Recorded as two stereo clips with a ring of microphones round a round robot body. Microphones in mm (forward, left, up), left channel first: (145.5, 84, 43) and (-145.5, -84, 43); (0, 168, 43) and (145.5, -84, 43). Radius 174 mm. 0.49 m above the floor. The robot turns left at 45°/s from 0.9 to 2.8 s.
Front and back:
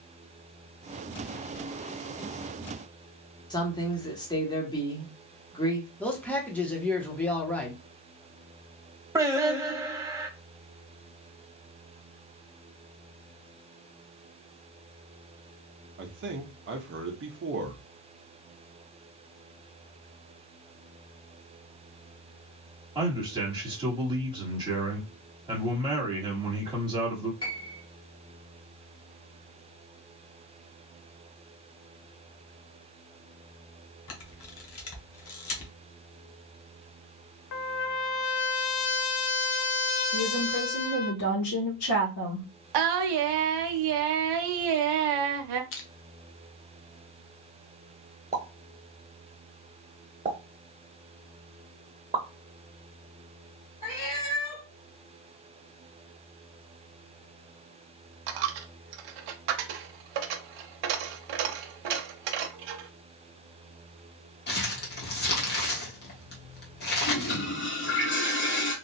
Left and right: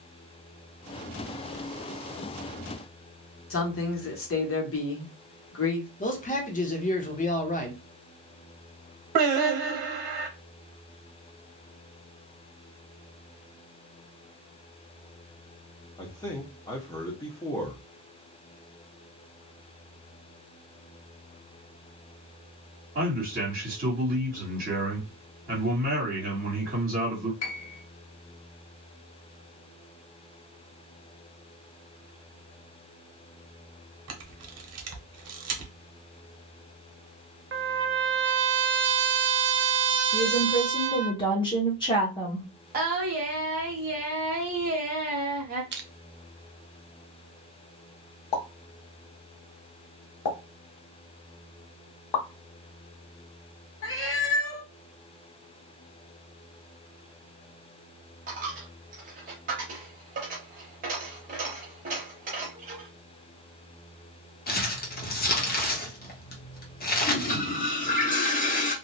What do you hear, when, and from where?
3.5 s a man speaking: 105° left, 1.3 m
6.0 s a man speaking: 110° left, 0.9 m
9.2 s singing: 65° right, 0.9 m
16.0 s a man speaking: 170° right, 0.8 m
22.9 s a man speaking: 80° right, 1.5 m
27.4 s a piano: 105° left, 1.0 m
34.1 s a camera shutter: 20° right, 0.9 m
37.5 s a trumpet: 10° right, 0.6 m
40.1 s a woman speaking: 50° left, 1.2 m
42.7 s singing: 125° right, 0.7 m
45.7 s crushing: 15° right, 0.8 m
48.3 s a pop: 140° left, 0.8 m
53.8 s a cat meowing: 75° left, 1.2 m
58.3 s a dropped coin: 130° right, 0.6 m
64.5 s crumpling: 75° left, 1.2 m
67.0 s a toilet flushing: 70° left, 1.4 m